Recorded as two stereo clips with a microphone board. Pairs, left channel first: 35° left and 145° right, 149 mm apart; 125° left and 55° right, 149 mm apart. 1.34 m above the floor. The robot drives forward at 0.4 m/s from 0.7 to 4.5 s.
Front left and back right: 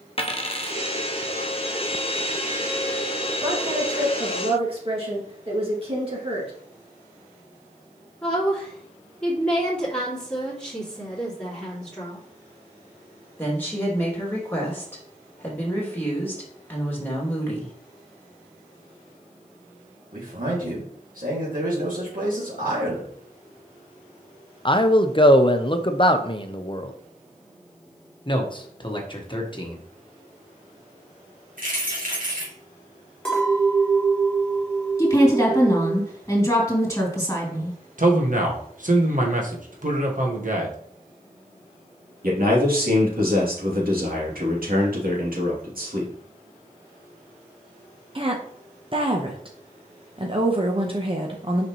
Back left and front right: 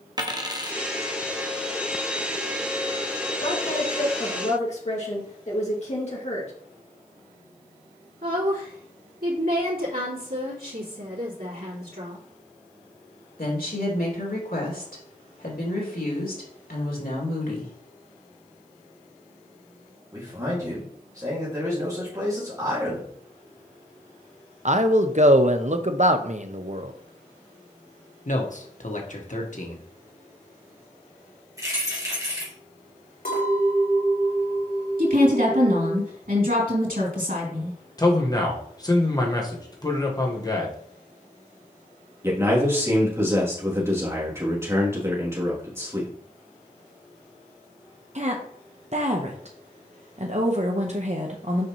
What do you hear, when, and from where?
0.2 s a dropped coin: straight ahead, 1.0 m
3.4 s a woman speaking: 160° left, 2 m; by 6.5 s 165° left, 2.5 m
8.2 s a woman speaking: 50° right, 2 m
13.4 s a woman speaking: 110° left, 2.5 m
20.1 s a man speaking: 125° right, 2 m
24.6 s a man speaking: 20° right, 0.7 m
28.2 s a man speaking: 90° left, 1.3 m
31.6 s keys jangling: 125° right, 2.5 m
33.2 s a clink: 120° left, 3 m
35.0 s a woman speaking: 35° right, 3 m
38.0 s a man speaking: 175° right, 1.4 m
42.2 s a man speaking: 130° right, 3 m
48.1 s a woman speaking: 95° right, 0.8 m